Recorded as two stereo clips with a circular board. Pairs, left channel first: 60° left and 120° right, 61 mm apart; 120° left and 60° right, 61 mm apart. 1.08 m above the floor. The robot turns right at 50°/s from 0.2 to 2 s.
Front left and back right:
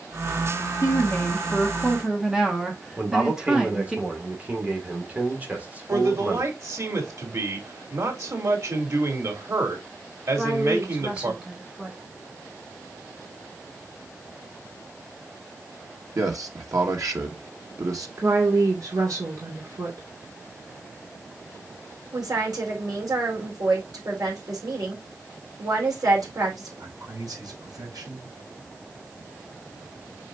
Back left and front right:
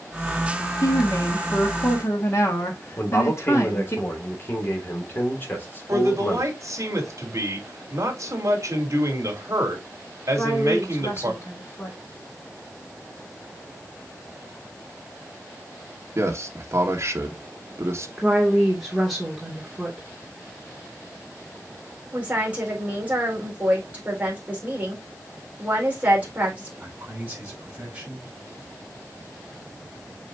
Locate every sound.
0.8 s a woman speaking: 100° left, 1.5 m; by 4.0 s 160° left, 1.5 m
3.0 s a man speaking: 175° left, 3 m
5.9 s a man speaking: 95° right, 4 m
10.3 s a woman speaking: 165° left, 4 m
16.1 s a man speaking: 100° right, 1.6 m
18.2 s a woman speaking: 150° right, 2.5 m
22.1 s a woman speaking: 125° right, 4 m
26.8 s a man speaking: 125° right, 5 m